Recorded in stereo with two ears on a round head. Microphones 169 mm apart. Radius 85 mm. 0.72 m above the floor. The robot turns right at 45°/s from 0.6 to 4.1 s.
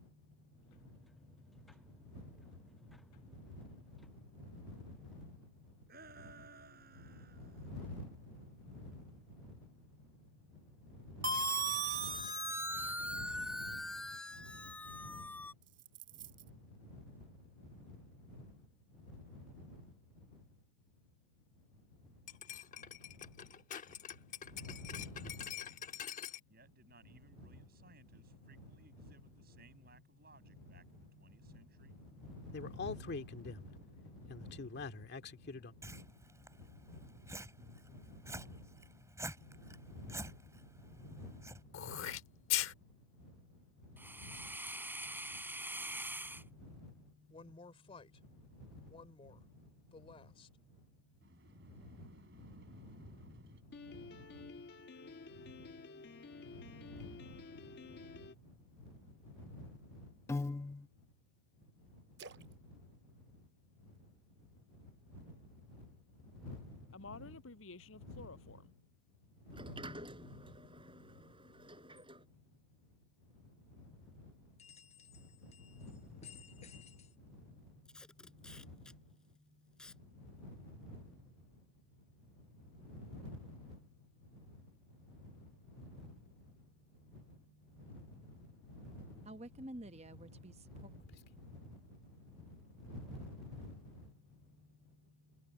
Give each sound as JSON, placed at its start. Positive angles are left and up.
{"t": 5.9, "sound": "a shout", "side_deg": -55}
{"t": 11.2, "sound": "a siren", "side_deg": -55}
{"t": 15.6, "sound": "a dropped coin", "side_deg": -65}
{"t": 22.3, "sound": "cutlery clinking", "side_deg": 40}
{"t": 26.5, "sound": "a man speaking", "side_deg": -50}
{"t": 32.5, "sound": "a man speaking", "side_deg": 60}
{"t": 35.8, "sound": "a whoosh", "side_deg": -15}
{"t": 41.7, "sound": "throat clearing", "side_deg": 80}
{"t": 44.0, "sound": "a hiss", "side_deg": -10}
{"t": 47.3, "sound": "a woman speaking", "side_deg": 30}
{"t": 51.2, "sound": "a sliding door", "side_deg": -70}
{"t": 53.7, "sound": "a piano", "side_deg": 60}
{"t": 60.3, "sound": "a piano", "side_deg": 15}
{"t": 62.2, "sound": "a splash", "side_deg": -60}
{"t": 66.9, "sound": "a woman speaking", "side_deg": 75}
{"t": 69.5, "sound": "a sliding door", "side_deg": -25}
{"t": 74.6, "sound": "a bell", "side_deg": 35}
{"t": 77.8, "sound": "tape being pulled", "side_deg": 5}
{"t": 89.2, "sound": "a woman speaking", "side_deg": -35}
{"t": 91.0, "sound": "whispering", "side_deg": 55}